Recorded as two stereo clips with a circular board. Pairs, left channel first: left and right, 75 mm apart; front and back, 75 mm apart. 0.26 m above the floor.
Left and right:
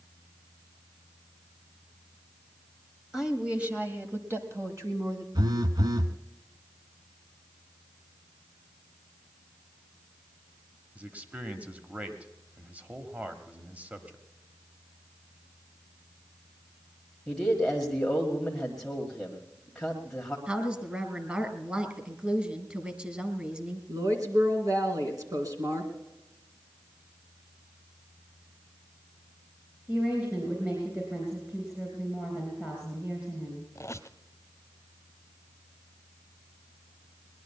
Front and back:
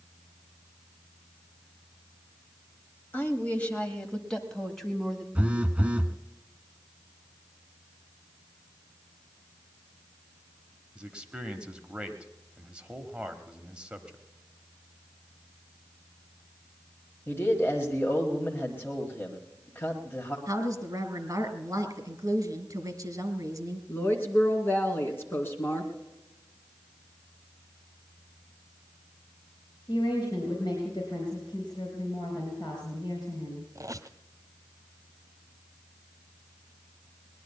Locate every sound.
3.1 s a woman speaking: 10° right, 1.3 m; by 5.2 s 90° right, 1.8 m
5.3 s a phone buzzing: 110° right, 0.7 m
10.9 s a man speaking: 125° right, 1.1 m
17.3 s a man speaking: 15° left, 1.4 m
20.5 s a woman speaking: 155° right, 1.9 m
23.9 s a woman speaking: 60° right, 2.5 m
29.9 s a woman speaking: 20° right, 3.5 m
33.8 s a squeak: 140° left, 0.7 m